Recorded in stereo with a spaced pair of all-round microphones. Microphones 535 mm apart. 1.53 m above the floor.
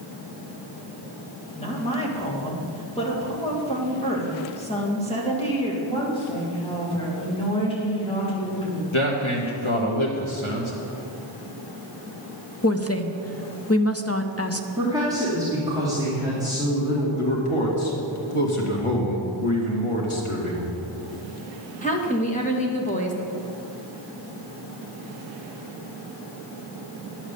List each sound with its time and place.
1.6 s a woman speaking: 10° left (ahead or behind), 2.5 m
5.8 s a woman speaking: 10° left (ahead or behind), 5 m
8.9 s a man speaking: 65° left (ahead or behind), 1.4 m
12.6 s a woman speaking: 30° left (ahead or behind), 0.7 m
14.8 s a woman speaking: 5° right (ahead or behind), 3 m
17.2 s a man speaking: 75° left (ahead or behind), 2 m
21.8 s a woman speaking: 15° left (ahead or behind), 1.6 m